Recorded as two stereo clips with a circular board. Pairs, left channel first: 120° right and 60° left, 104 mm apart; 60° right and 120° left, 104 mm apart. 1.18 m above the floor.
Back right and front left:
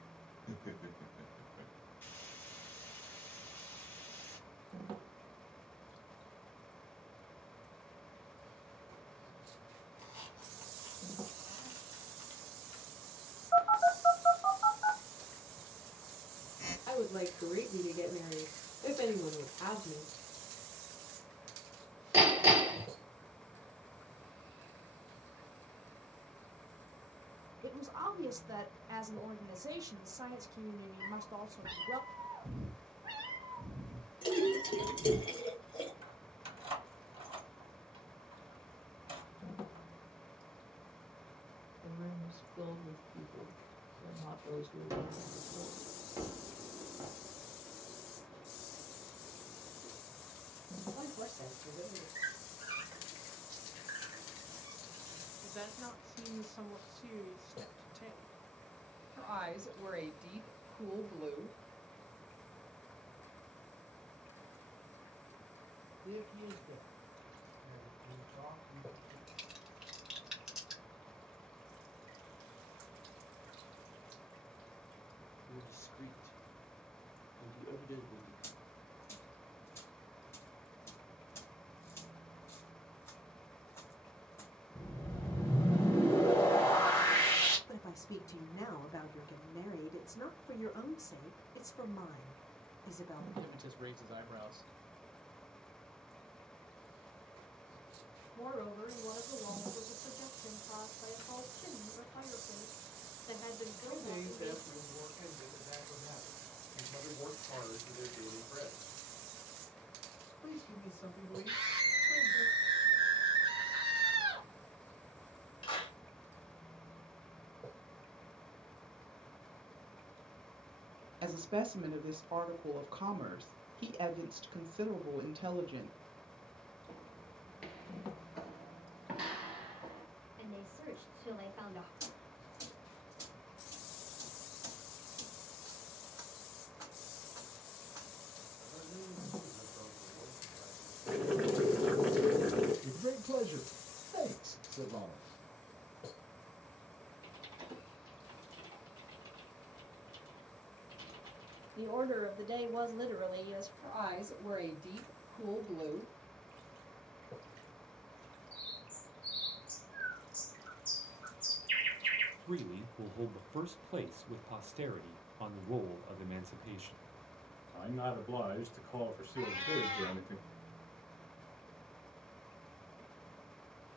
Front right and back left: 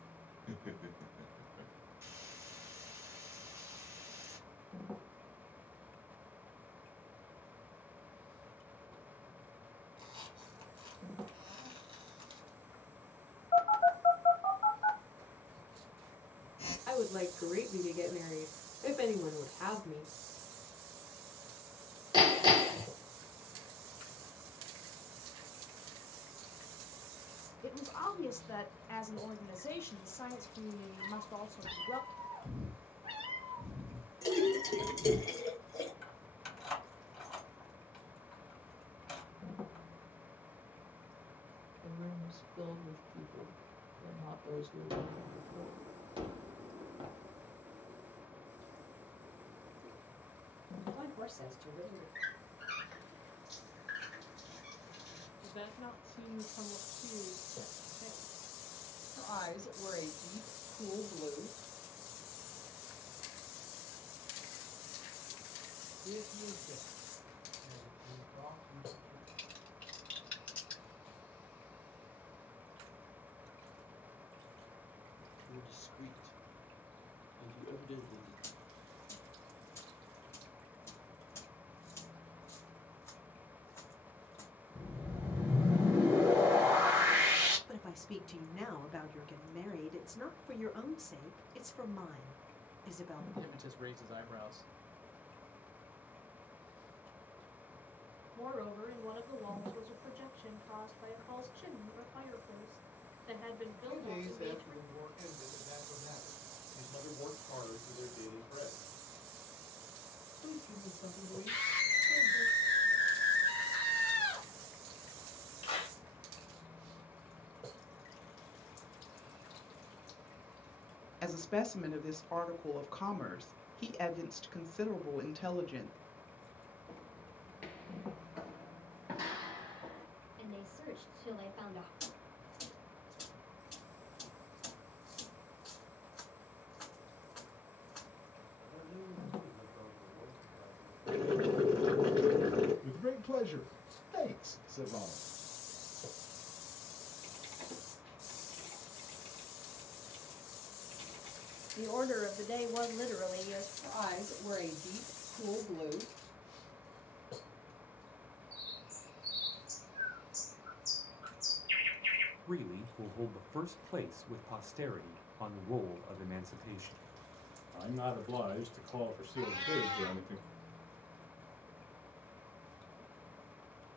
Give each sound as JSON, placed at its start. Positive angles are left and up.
{"t": 0.5, "sound": "laughter", "azimuth_deg": -165, "distance_m": 0.9}
{"t": 2.0, "sound": "frying", "azimuth_deg": 175, "distance_m": 0.6}
{"t": 10.0, "sound": "a squeak", "azimuth_deg": 120, "distance_m": 1.7}
{"t": 13.5, "sound": "a phone buzzing", "azimuth_deg": -55, "distance_m": 0.7}
{"t": 16.9, "sound": "a woman speaking", "azimuth_deg": -150, "distance_m": 0.7}
{"t": 22.1, "sound": "hammering", "azimuth_deg": 115, "distance_m": 1.2}
{"t": 27.6, "sound": "a woman speaking", "azimuth_deg": 5, "distance_m": 0.6}
{"t": 31.0, "sound": "a cat meowing", "azimuth_deg": 100, "distance_m": 0.7}
{"t": 34.2, "sound": "a splash", "azimuth_deg": -105, "distance_m": 0.8}
{"t": 36.0, "sound": "keys jangling", "azimuth_deg": 30, "distance_m": 1.1}
{"t": 41.8, "sound": "a woman speaking", "azimuth_deg": 135, "distance_m": 1.0}
{"t": 44.9, "sound": "a gunshot", "azimuth_deg": 115, "distance_m": 0.9}
{"t": 50.8, "sound": "a man speaking", "azimuth_deg": 105, "distance_m": 0.9}
{"t": 52.1, "sound": "a squeak", "azimuth_deg": 35, "distance_m": 1.3}
{"t": 55.4, "sound": "a woman speaking", "azimuth_deg": -30, "distance_m": 0.5}
{"t": 59.2, "sound": "a woman speaking", "azimuth_deg": -20, "distance_m": 0.6}
{"t": 66.0, "sound": "a man speaking", "azimuth_deg": 90, "distance_m": 0.8}
{"t": 69.3, "sound": "a crack", "azimuth_deg": -15, "distance_m": 1.0}
{"t": 75.5, "sound": "a man speaking", "azimuth_deg": -55, "distance_m": 0.7}
{"t": 78.4, "sound": "a dropped coin", "azimuth_deg": -85, "distance_m": 0.7}
{"t": 84.8, "sound": "a whoosh", "azimuth_deg": 180, "distance_m": 1.4}
{"t": 87.7, "sound": "a woman speaking", "azimuth_deg": -145, "distance_m": 0.6}
{"t": 93.3, "sound": "a man speaking", "azimuth_deg": 85, "distance_m": 0.6}
{"t": 98.3, "sound": "a woman speaking", "azimuth_deg": -170, "distance_m": 1.2}
{"t": 103.8, "sound": "a man speaking", "azimuth_deg": 120, "distance_m": 1.4}
{"t": 106.8, "sound": "a man speaking", "azimuth_deg": -55, "distance_m": 1.1}
{"t": 111.5, "sound": "a scream", "azimuth_deg": 15, "distance_m": 1.3}
{"t": 115.6, "sound": "a clap", "azimuth_deg": -85, "distance_m": 0.8}
{"t": 121.2, "sound": "a woman speaking", "azimuth_deg": 25, "distance_m": 0.5}
{"t": 126.9, "sound": "footsteps", "azimuth_deg": -65, "distance_m": 1.3}
{"t": 130.4, "sound": "a woman speaking", "azimuth_deg": 130, "distance_m": 1.1}
{"t": 132.0, "sound": "a dropped coin", "azimuth_deg": 25, "distance_m": 1.3}
{"t": 138.6, "sound": "a man speaking", "azimuth_deg": 125, "distance_m": 1.3}
{"t": 141.1, "sound": "boiling", "azimuth_deg": 135, "distance_m": 1.4}
{"t": 142.8, "sound": "a man speaking", "azimuth_deg": 20, "distance_m": 1.2}
{"t": 147.2, "sound": "typing on a keyboard", "azimuth_deg": 105, "distance_m": 1.4}
{"t": 151.8, "sound": "a woman speaking", "azimuth_deg": 15, "distance_m": 0.6}
{"t": 153.8, "sound": "a woman speaking", "azimuth_deg": 100, "distance_m": 1.2}
{"t": 158.5, "sound": "a bird", "azimuth_deg": 170, "distance_m": 1.3}
{"t": 162.5, "sound": "a man speaking", "azimuth_deg": 60, "distance_m": 0.5}
{"t": 167.7, "sound": "a man speaking", "azimuth_deg": 175, "distance_m": 1.2}
{"t": 169.4, "sound": "a cat meowing", "azimuth_deg": 110, "distance_m": 1.4}